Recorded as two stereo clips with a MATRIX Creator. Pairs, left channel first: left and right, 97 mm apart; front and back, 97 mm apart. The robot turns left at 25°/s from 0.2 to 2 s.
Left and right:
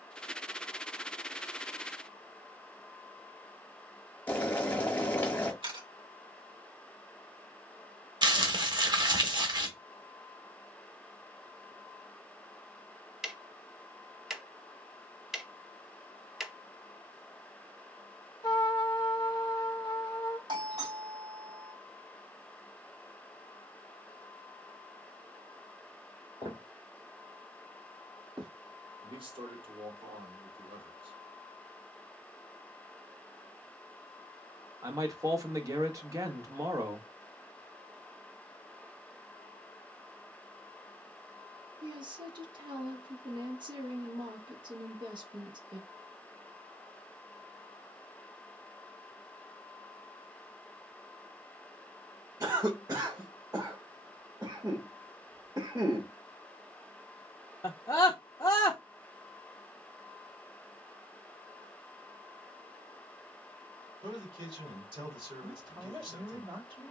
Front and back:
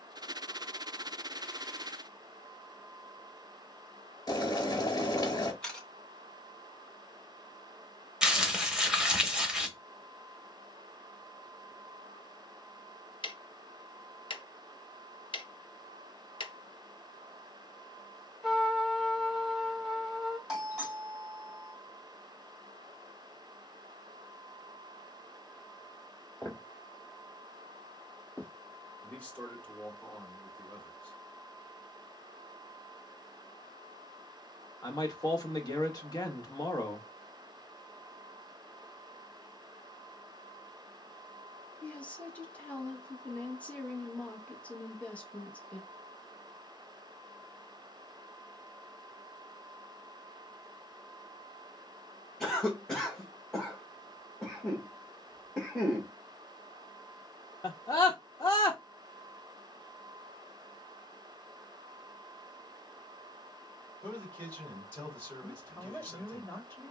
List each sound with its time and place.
4.3 s boiling: 25° left, 1.2 m
5.6 s a camera shutter: 80° right, 1.8 m
8.2 s crumpling: 100° right, 0.9 m
13.2 s ticking: 5° right, 0.6 m
18.4 s a trumpet: 95° left, 0.8 m
20.5 s a doorbell: 95° right, 2.5 m
26.4 s footsteps: 75° right, 2.5 m; by 28.5 s 70° right, 1.7 m
29.0 s a man speaking: 75° right, 2 m
34.8 s a man speaking: 40° right, 1.1 m
41.8 s a woman speaking: 70° right, 1.1 m
52.4 s a cough: 80° right, 1.2 m
57.6 s a scream: 45° left, 0.6 m
64.0 s a man speaking: 70° right, 2.5 m
65.4 s a woman speaking: 65° right, 2 m